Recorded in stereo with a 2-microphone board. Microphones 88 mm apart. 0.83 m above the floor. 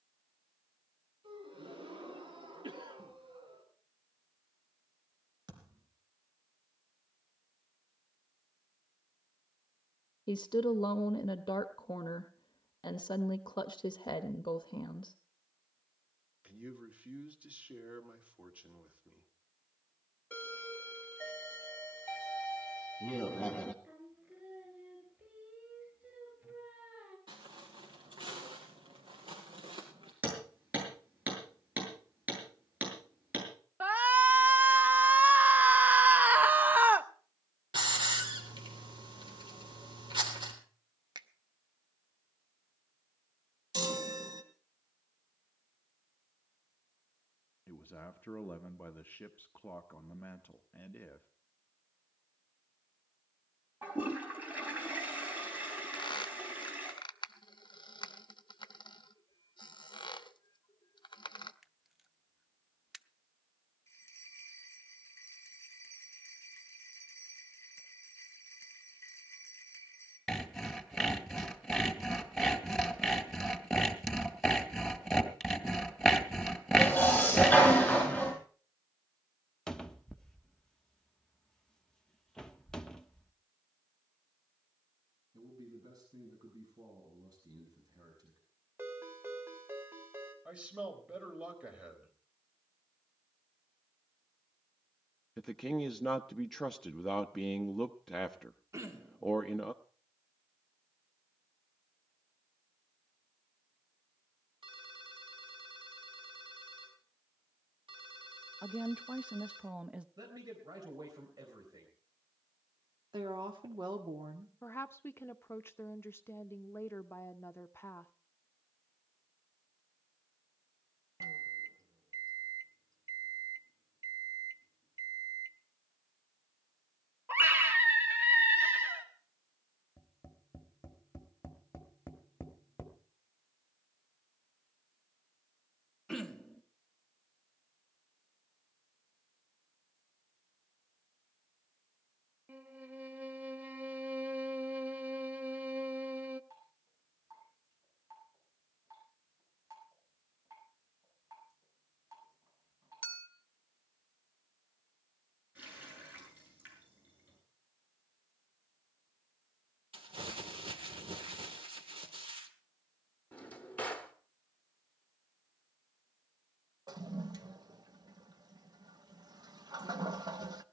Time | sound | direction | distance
1.2 | a gasp | 80° right | 4 m
2.6 | a cough | 65° right (ahead or behind) | 1.9 m
5.5 | a thud | 55° right (ahead or behind) | 3.5 m
10.3 | a woman speaking | 55° left (ahead or behind) | 0.7 m
16.4 | a man speaking | 15° right (ahead or behind) | 2 m
20.3 | a doorbell | 15° left (ahead or behind) | 1.7 m
23.8 | singing | 15° right (ahead or behind) | 3.5 m
27.3 | footsteps | 60° right (ahead or behind) | 4 m
30.2 | hammering | 20° right (ahead or behind) | 7.5 m
33.8 | a shout | 20° right (ahead or behind) | 0.6 m
37.7 | a hiss | 65° right (ahead or behind) | 3.5 m
41.1 | a finger snap | 50° right (ahead or behind) | 0.8 m
43.7 | a chime | 50° right (ahead or behind) | 1.6 m
47.7 | a man speaking | 20° left (ahead or behind) | 0.8 m
53.8 | a toilet flushing | 20° right (ahead or behind) | 4.5 m
55.9 | a squeak | 60° left (ahead or behind) | 0.6 m
61.6 | a camera shutter | 5° right (ahead or behind) | 0.5 m
63.9 | a bell | 30° left (ahead or behind) | 2.5 m
70.3 | sawing | centre (ahead or behind) | 2.0 m
76.8 | dishes clattering | 15° left (ahead or behind) | 8 m
79.7 | a cupboard door | 10° left (ahead or behind) | 1.0 m
85.3 | a man speaking | 45° right (ahead or behind) | 6.5 m
88.8 | a ringtone | 25° right (ahead or behind) | 2 m
90.5 | a man speaking | 15° right (ahead or behind) | 4 m
95.4 | a man speaking | 5° left (ahead or behind) | 0.6 m
98.7 | throat clearing | 35° right (ahead or behind) | 2.0 m
104.6 | a ringtone | 80° right | 5.5 m
108.6 | a woman speaking | 15° right (ahead or behind) | 0.6 m
110.2 | a man speaking | 50° right (ahead or behind) | 3.5 m
113.1 | a woman speaking | 60° right (ahead or behind) | 1.5 m
114.6 | a woman speaking | 25° left (ahead or behind) | 0.8 m
121.2 | a microwave | 40° right (ahead or behind) | 0.6 m
127.3 | a scream | 25° right (ahead or behind) | 2 m
130.0 | tapping | 30° left (ahead or behind) | 1.5 m
136.1 | throat clearing | 5° left (ahead or behind) | 1.1 m
142.5 | a violin | 20° right (ahead or behind) | 0.6 m
146.5 | dripping | 35° right (ahead or behind) | 8 m
153.0 | a clink | 15° left (ahead or behind) | 2 m
155.6 | a running tap | 20° right (ahead or behind) | 7 m
159.9 | crumpling | 80° right | 1.5 m
163.3 | a drawer | 15° left (ahead or behind) | 1.4 m
166.9 | a toilet flushing | 50° right (ahead or behind) | 0.6 m